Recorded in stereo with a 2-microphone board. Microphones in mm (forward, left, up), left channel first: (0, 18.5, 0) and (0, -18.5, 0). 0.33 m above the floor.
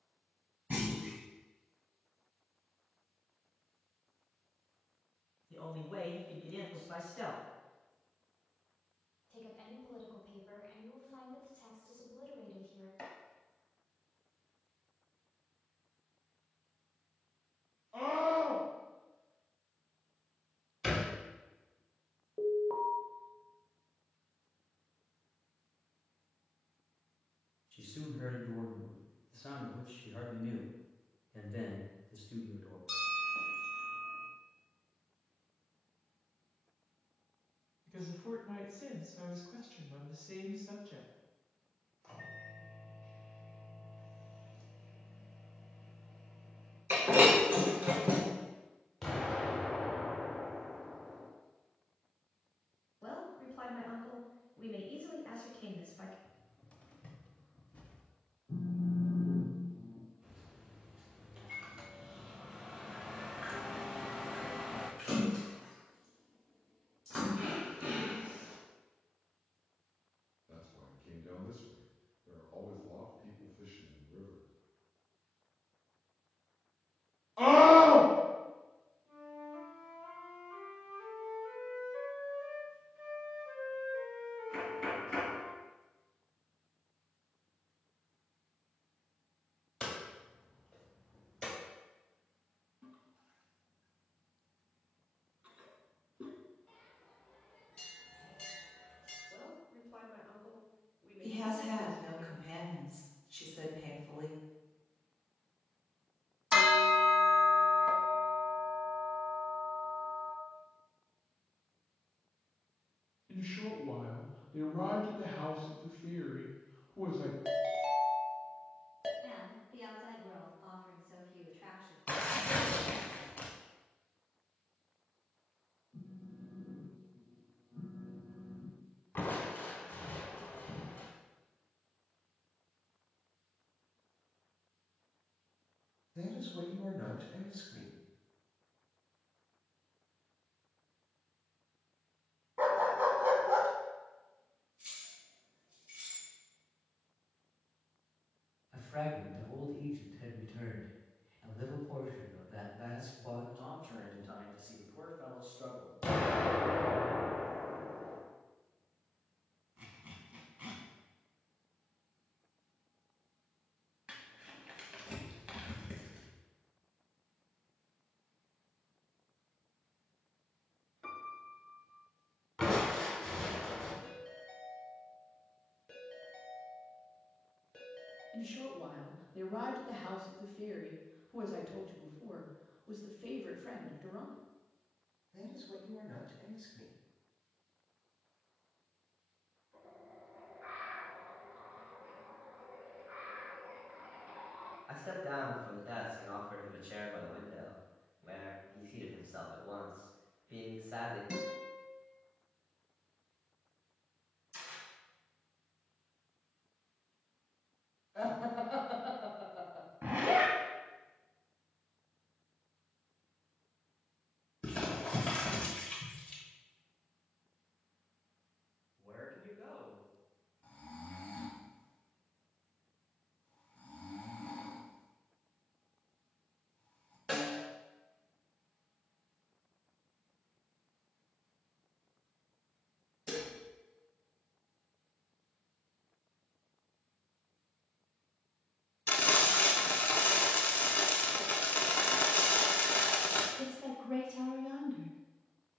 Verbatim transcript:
The only way he could get in was by stealth. Take up any political paper, and you will find that the text is obliterated here. Oh! She soon heard a door move, the sound of which she hardly knew, and then the studio door opened. Because a fortnight since I was questioned on the same subject. Well, replied my uncle, we may easily ascertain this by... That's why I came down this way. There are always a lot of people fishing in the river. Oh! Well, replied my uncle, we may... He has had no companions, she said painfully. In a short while, they arrived at the house of the fairy, who was like... And the outside world offering so few attractions. That is what you are not to ask me. A fragment of old Egypt had returned. A little portion of that vast body... Tom turned in time to see the poor fellow struggle. In a short while, they arrived at the house of the fairy, who, as I told you before, was the favorite friend of Durrani. That is what you are not to ask me. I stepped down from the desk and offered him a chair by the window, where he seated himself at once, being sadly... Where can you go? It's that great tower yonder.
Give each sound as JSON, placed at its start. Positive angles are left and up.
{"t": 0.7, "sound": "a clunk", "side_deg": -55, "distance_m": 1.2}
{"t": 5.5, "sound": "a man speaking", "side_deg": 25, "distance_m": 1.5}
{"t": 9.3, "sound": "a woman speaking", "side_deg": 35, "distance_m": 1.5}
{"t": 13.0, "sound": "chopping", "side_deg": 30, "distance_m": 1.1}
{"t": 17.9, "sound": "a scream", "side_deg": -35, "distance_m": 1.1}
{"t": 20.8, "sound": "a thud", "side_deg": -5, "distance_m": 1.1}
{"t": 22.4, "sound": "an alarm", "side_deg": -20, "distance_m": 0.6}
{"t": 27.7, "sound": "a man speaking", "side_deg": 25, "distance_m": 1.1}
{"t": 32.9, "sound": "a bell", "side_deg": -10, "distance_m": 1.1}
{"t": 37.9, "sound": "a woman speaking", "side_deg": -5, "distance_m": 1.3}
{"t": 42.0, "sound": "a microwave", "side_deg": 20, "distance_m": 1.0}
{"t": 46.9, "sound": "breaking glass", "side_deg": -80, "distance_m": 1.0}
{"t": 49.0, "sound": "an explosion", "side_deg": 10, "distance_m": 1.2}
{"t": 53.0, "sound": "a woman speaking", "side_deg": 40, "distance_m": 1.1}
{"t": 56.2, "sound": "a cupboard door", "side_deg": 40, "distance_m": 0.7}
{"t": 58.5, "sound": "a phone buzzing", "side_deg": 60, "distance_m": 0.6}
{"t": 60.2, "sound": "a microwave", "side_deg": -30, "distance_m": 1.0}
{"t": 65.0, "sound": "a splash", "side_deg": 0, "distance_m": 1.6}
{"t": 67.3, "sound": "throat clearing", "side_deg": -50, "distance_m": 1.5}
{"t": 70.5, "sound": "a man speaking", "side_deg": -20, "distance_m": 1.3}
{"t": 77.4, "sound": "a scream", "side_deg": -15, "distance_m": 1.6}
{"t": 79.1, "sound": "a flute", "side_deg": -30, "distance_m": 1.0}
{"t": 84.5, "sound": "knocking", "side_deg": 10, "distance_m": 2.0}
{"t": 89.8, "sound": "hammering", "side_deg": 20, "distance_m": 1.5}
{"t": 92.8, "sound": "a toilet flushing", "side_deg": -40, "distance_m": 0.6}
{"t": 96.7, "sound": "a bell", "side_deg": 25, "distance_m": 1.7}
{"t": 99.3, "sound": "a woman speaking", "side_deg": 5, "distance_m": 1.4}
{"t": 101.2, "sound": "a woman speaking", "side_deg": 0, "distance_m": 1.2}
{"t": 106.5, "sound": "a bell", "side_deg": -15, "distance_m": 0.6}
{"t": 113.3, "sound": "a woman speaking", "side_deg": 20, "distance_m": 0.8}
{"t": 117.5, "sound": "a ringtone", "side_deg": -15, "distance_m": 0.6}
{"t": 119.2, "sound": "a woman speaking", "side_deg": -30, "distance_m": 1.6}
{"t": 122.1, "sound": "tearing paper", "side_deg": 55, "distance_m": 0.8}
{"t": 125.9, "sound": "a phone buzzing", "side_deg": -30, "distance_m": 0.8}
{"t": 129.2, "sound": "crushing", "side_deg": 75, "distance_m": 0.7}
{"t": 136.2, "sound": "a man speaking", "side_deg": 30, "distance_m": 1.2}
{"t": 142.6, "sound": "a dog barking", "side_deg": -85, "distance_m": 0.5}
{"t": 144.8, "sound": "keys jangling", "side_deg": -40, "distance_m": 1.3}
{"t": 148.7, "sound": "a man speaking", "side_deg": -20, "distance_m": 2.0}
{"t": 153.6, "sound": "a man speaking", "side_deg": -40, "distance_m": 1.2}
{"t": 156.0, "sound": "an explosion", "side_deg": 45, "distance_m": 1.0}
{"t": 159.8, "sound": "a zipper", "side_deg": -50, "distance_m": 0.7}
{"t": 164.1, "sound": "crumpling", "side_deg": -35, "distance_m": 0.8}
{"t": 171.0, "sound": "a piano", "side_deg": 15, "distance_m": 0.7}
{"t": 172.6, "sound": "crushing", "side_deg": 10, "distance_m": 1.0}
{"t": 174.0, "sound": "a ringtone", "side_deg": 15, "distance_m": 1.0}
{"t": 178.3, "sound": "a woman speaking", "side_deg": -5, "distance_m": 1.0}
{"t": 185.3, "sound": "a man speaking", "side_deg": 5, "distance_m": 1.8}
{"t": 189.7, "sound": "a bird", "side_deg": -50, "distance_m": 0.9}
{"t": 194.9, "sound": "a man speaking", "side_deg": -45, "distance_m": 1.5}
{"t": 201.3, "sound": "a guitar", "side_deg": -30, "distance_m": 1.5}
{"t": 204.5, "sound": "a camera shutter", "side_deg": -70, "distance_m": 1.3}
{"t": 208.2, "sound": "laughter", "side_deg": -5, "distance_m": 1.1}
{"t": 210.0, "sound": "a zipper", "side_deg": -80, "distance_m": 0.7}
{"t": 214.6, "sound": "crumpling", "side_deg": 25, "distance_m": 1.2}
{"t": 219.0, "sound": "a man speaking", "side_deg": 5, "distance_m": 1.0}
{"t": 220.6, "sound": "snoring", "side_deg": 45, "distance_m": 0.5}
{"t": 227.3, "sound": "a snare drum", "side_deg": 5, "distance_m": 0.9}
{"t": 233.3, "sound": "dishes clattering", "side_deg": -5, "distance_m": 0.8}
{"t": 239.1, "sound": "frying", "side_deg": 75, "distance_m": 0.5}
{"t": 243.6, "sound": "a woman speaking", "side_deg": -30, "distance_m": 0.9}